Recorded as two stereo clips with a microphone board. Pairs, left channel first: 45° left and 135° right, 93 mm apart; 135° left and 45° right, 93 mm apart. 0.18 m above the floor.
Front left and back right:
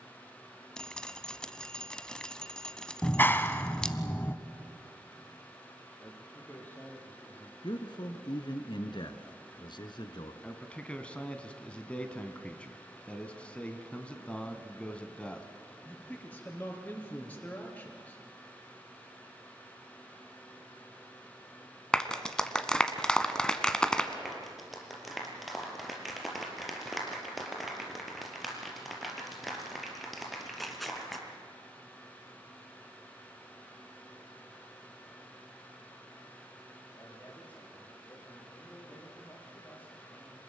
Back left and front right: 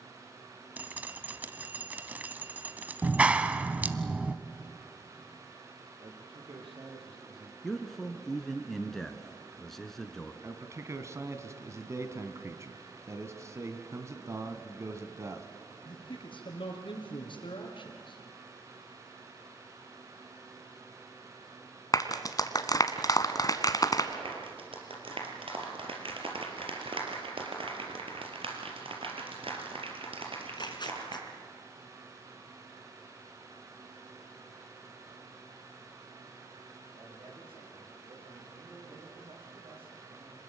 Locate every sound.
0.8 s dripping: 20° right, 1.0 m
3.0 s a clap: 15° left, 0.9 m
6.0 s a man speaking: 25° right, 6 m
7.6 s a man speaking: 50° left, 1.8 m
10.4 s a man speaking: 20° right, 1.8 m
15.8 s a man speaking: 120° left, 3.5 m
21.9 s a clap: 125° left, 1.5 m
24.2 s a clap: 45° right, 4 m
30.4 s tearing paper: 135° left, 2 m
36.9 s a man speaking: 30° right, 8.5 m